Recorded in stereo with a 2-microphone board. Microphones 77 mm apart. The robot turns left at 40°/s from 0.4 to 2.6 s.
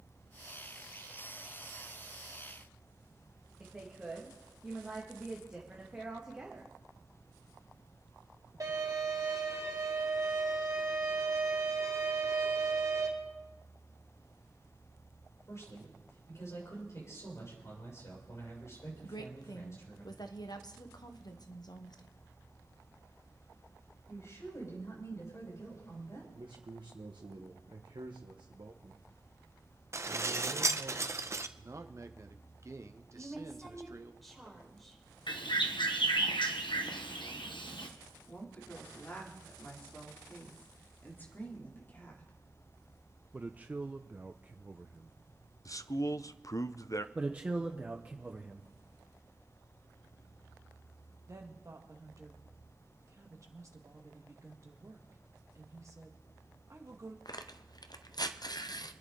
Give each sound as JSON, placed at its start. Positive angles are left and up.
{"t": 3.6, "sound": "a woman speaking", "side_deg": -10, "distance_m": 2.0}
{"t": 8.6, "sound": "a violin", "side_deg": -45, "distance_m": 4.0}
{"t": 15.5, "sound": "a man speaking", "side_deg": 40, "distance_m": 7.0}
{"t": 19.0, "sound": "a woman speaking", "side_deg": 60, "distance_m": 1.3}
{"t": 24.1, "sound": "a woman speaking", "side_deg": 40, "distance_m": 8.0}
{"t": 26.3, "sound": "a man speaking", "side_deg": -85, "distance_m": 1.3}
{"t": 29.9, "sound": "dishes clattering", "side_deg": -40, "distance_m": 0.6}
{"t": 31.6, "sound": "a man speaking", "side_deg": -40, "distance_m": 0.9}
{"t": 33.1, "sound": "a woman speaking", "side_deg": 0, "distance_m": 5.0}
{"t": 35.3, "sound": "a bird", "side_deg": 90, "distance_m": 1.3}
{"t": 38.3, "sound": "a woman speaking", "side_deg": 25, "distance_m": 3.0}
{"t": 43.3, "sound": "a man speaking", "side_deg": -20, "distance_m": 0.5}
{"t": 45.6, "sound": "a man speaking", "side_deg": 45, "distance_m": 0.6}
{"t": 47.1, "sound": "a man speaking", "side_deg": -20, "distance_m": 0.9}
{"t": 51.3, "sound": "a woman speaking", "side_deg": -40, "distance_m": 1.9}
{"t": 57.2, "sound": "tearing paper", "side_deg": 60, "distance_m": 0.6}